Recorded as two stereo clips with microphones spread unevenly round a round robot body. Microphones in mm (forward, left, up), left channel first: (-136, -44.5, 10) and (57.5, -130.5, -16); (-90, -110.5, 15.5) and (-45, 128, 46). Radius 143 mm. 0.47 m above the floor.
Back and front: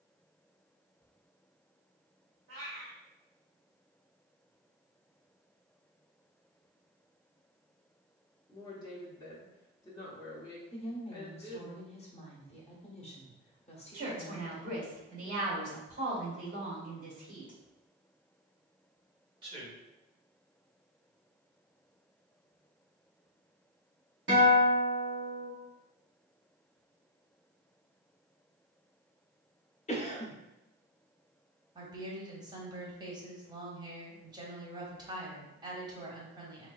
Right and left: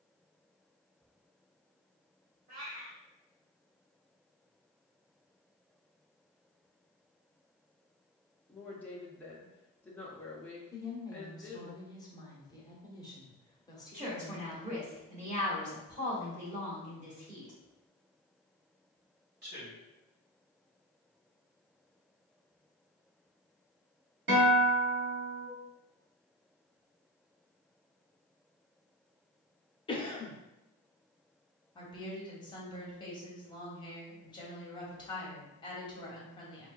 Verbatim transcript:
Lord David then did not wear a wig, The young man and did stored in his mind the admonition, lest he Shirts were now brisk, and the hours appallingly long in this heat. Two. Our bearded and sunburned faces, long hair, and generally rough attire added to our unfriendly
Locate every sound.
2.5 s a cat meowing: 15° left, 1.6 m
8.5 s a woman speaking: 150° right, 0.7 m
10.7 s a woman speaking: 155° right, 1.1 m
13.9 s a woman speaking: 15° left, 1.7 m
19.4 s a man speaking: 35° left, 1.5 m
24.3 s a guitar: 25° left, 2.0 m
29.9 s a cough: 150° right, 0.9 m
31.8 s a woman speaking: 60° right, 1.0 m